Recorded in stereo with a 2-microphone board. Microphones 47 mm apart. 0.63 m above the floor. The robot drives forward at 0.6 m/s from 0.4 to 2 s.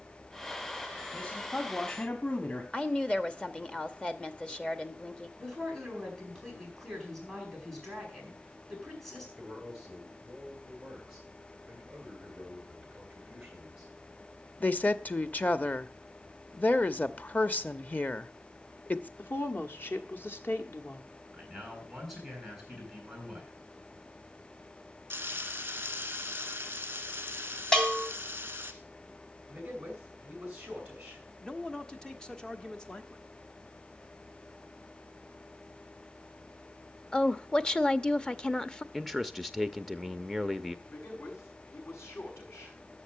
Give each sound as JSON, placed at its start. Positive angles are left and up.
{"t": 1.1, "sound": "a man speaking", "side_deg": 30, "distance_m": 1.9}
{"t": 2.7, "sound": "a woman speaking", "side_deg": 25, "distance_m": 1.1}
{"t": 5.4, "sound": "a woman speaking", "side_deg": 0, "distance_m": 8.0}
{"t": 9.4, "sound": "a man speaking", "side_deg": -15, "distance_m": 8.5}
{"t": 14.6, "sound": "a woman speaking", "side_deg": 40, "distance_m": 0.8}
{"t": 19.2, "sound": "a woman speaking", "side_deg": 55, "distance_m": 1.4}
{"t": 21.3, "sound": "a man speaking", "side_deg": -5, "distance_m": 8.5}
{"t": 25.1, "sound": "frying", "side_deg": -50, "distance_m": 1.9}
{"t": 27.7, "sound": "a bell", "side_deg": 15, "distance_m": 2.5}
{"t": 29.5, "sound": "a man speaking", "side_deg": -25, "distance_m": 6.5}
{"t": 31.4, "sound": "a man speaking", "side_deg": 15, "distance_m": 1.2}
{"t": 37.1, "sound": "a woman speaking", "side_deg": 20, "distance_m": 0.5}
{"t": 38.9, "sound": "a man speaking", "side_deg": 0, "distance_m": 0.6}
{"t": 40.9, "sound": "a man speaking", "side_deg": 75, "distance_m": 7.0}